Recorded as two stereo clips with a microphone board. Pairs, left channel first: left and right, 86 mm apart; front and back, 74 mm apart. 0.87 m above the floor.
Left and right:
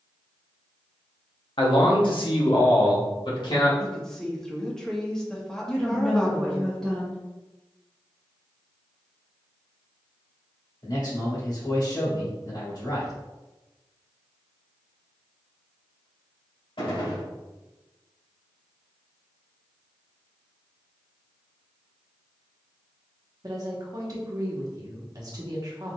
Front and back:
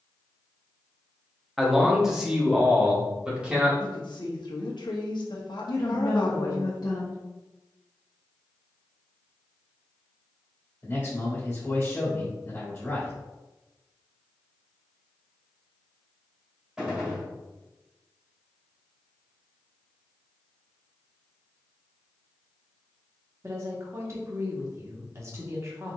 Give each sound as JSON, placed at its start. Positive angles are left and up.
{"t": 1.6, "sound": "a man speaking", "azimuth_deg": 90, "distance_m": 1.0}
{"t": 3.8, "sound": "a woman speaking", "azimuth_deg": 5, "distance_m": 1.0}
{"t": 5.7, "sound": "a woman speaking", "azimuth_deg": 5, "distance_m": 0.8}
{"t": 10.8, "sound": "a man speaking", "azimuth_deg": 65, "distance_m": 2.0}
{"t": 16.8, "sound": "a gunshot", "azimuth_deg": 100, "distance_m": 1.7}
{"t": 23.4, "sound": "a woman speaking", "azimuth_deg": -130, "distance_m": 1.4}